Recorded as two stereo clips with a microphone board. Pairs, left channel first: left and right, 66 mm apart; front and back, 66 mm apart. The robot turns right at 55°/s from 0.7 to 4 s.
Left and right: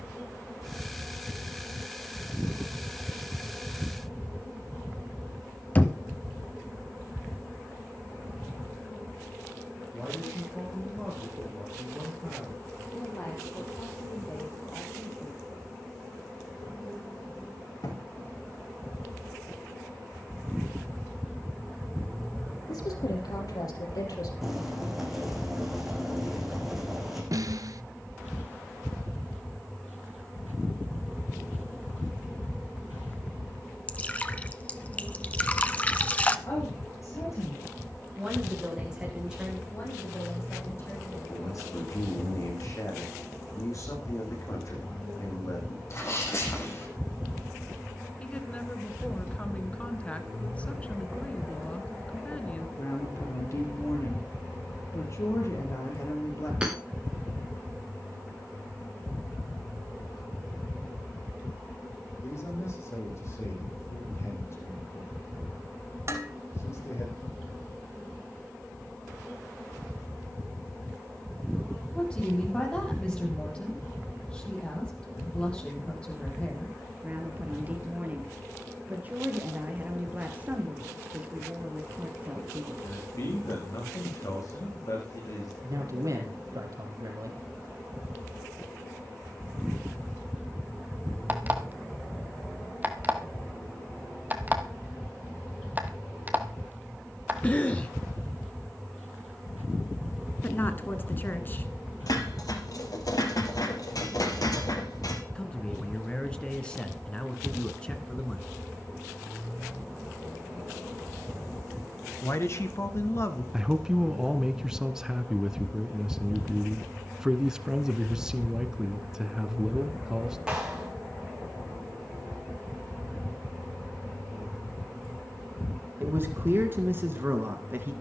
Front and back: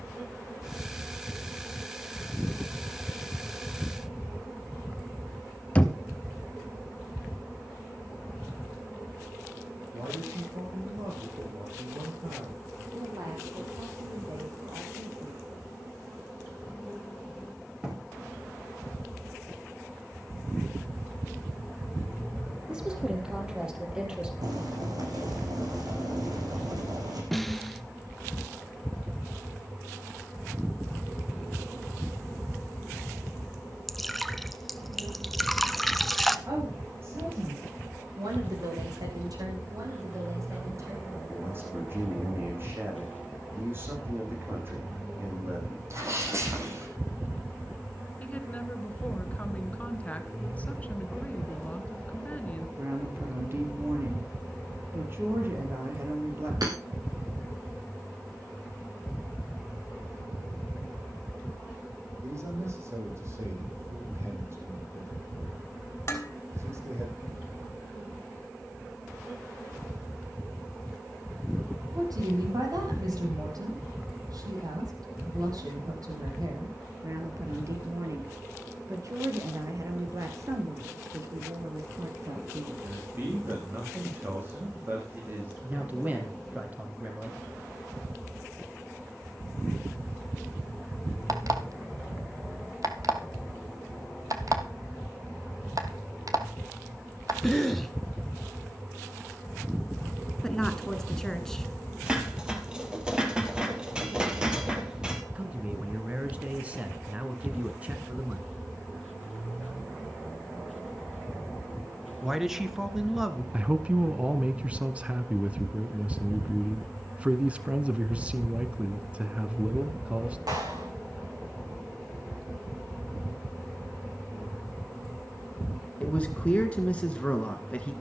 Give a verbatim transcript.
This was put in contrast with interest. Oh, certainly. One of the buildings had been turned. One of the buildings had been turned. Once bohemian and shabby. Knew something of the country and lived. He had never before come in contact with such an agreeable lot of companions. Round around deep morning, but Georgia and I had only left. It is unnecessary to say we hadn't been quick, since they had. What do you mean by that, Mister Morton? She asked, blushing up to her hair. Rather put on deep mourning, but Georgia and I had only black sunbonnets, which we wore with heartfelt joy. Can it be that nothing tells him that it is now to win? Cried Tom grimly. But not towards the church. Come to me when your marriage day is set, and I will give you a check for the money. Why did she fall in love with me? I hope you will all make yourselves happy with your greatness and your beauty, for these friends of yours seem likely to have little else. It was clear to Missus Verloc that he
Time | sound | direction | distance
5.8 | knocking | 50° left | 1.2 m
9.9 | a man speaking | 175° left | 4 m
12.9 | a woman speaking | 150° left | 3.5 m
17.8 | a thud | 105° left | 4.5 m
22.7 | a woman speaking | 105° left | 4 m
24.4 | boiling | 175° right | 7 m
27.3 | a snare drum | 90° right | 0.5 m
33.9 | dripping | 80° left | 0.9 m
36.5 | a woman speaking | 130° left | 7.5 m
38.2 | a woman speaking | 170° right | 8 m
39.7 | a woman speaking | 140° left | 6.5 m
41.3 | a man speaking | 125° left | 7.5 m
45.9 | a sneeze | 135° left | 8 m
48.2 | a woman speaking | 40° left | 1.7 m
52.8 | a woman speaking | 130° left | 4 m
56.6 | hammering | 165° right | 5 m
62.2 | a man speaking | 135° left | 7.5 m
66.1 | dishes clattering | 50° right | 2.5 m
71.9 | a woman speaking | 165° left | 5 m
77.0 | a woman speaking | 150° right | 3.5 m
82.8 | a man speaking | 120° left | 7 m
85.6 | a man speaking | 115° right | 5 m
91.3 | an alarm clock | 150° right | 1.6 m
97.4 | a cough | 75° left | 1.1 m
100.4 | a woman speaking | 70° left | 1.7 m
102.1 | dishes clattering | 105° left | 2.5 m
105.3 | a man speaking | 145° left | 1.8 m
112.2 | a man speaking | 100° left | 1.6 m
113.5 | a man speaking | 150° right | 1.0 m
120.5 | a clap | 165° right | 9.5 m
126.0 | a man speaking | 60° right | 2 m